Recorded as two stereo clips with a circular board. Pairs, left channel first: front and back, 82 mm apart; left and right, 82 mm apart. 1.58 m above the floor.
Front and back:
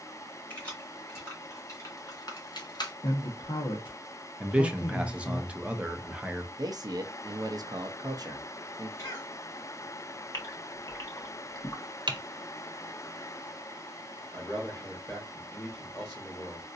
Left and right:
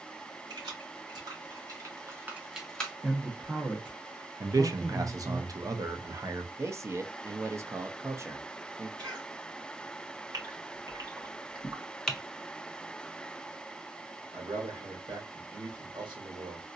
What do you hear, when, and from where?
0.5 s keys jangling: 65° right, 2.5 m; by 2.9 s 20° left, 1.0 m
3.0 s a man speaking: 20° right, 1.0 m
4.4 s a man speaking: 110° right, 0.7 m
6.6 s a man speaking: 145° right, 0.6 m
9.0 s a cough: 60° right, 2.5 m
10.3 s a gasp: 45° right, 3 m
12.1 s typing on a keyboard: 175° left, 0.6 m
14.3 s a man speaking: 60° right, 1.9 m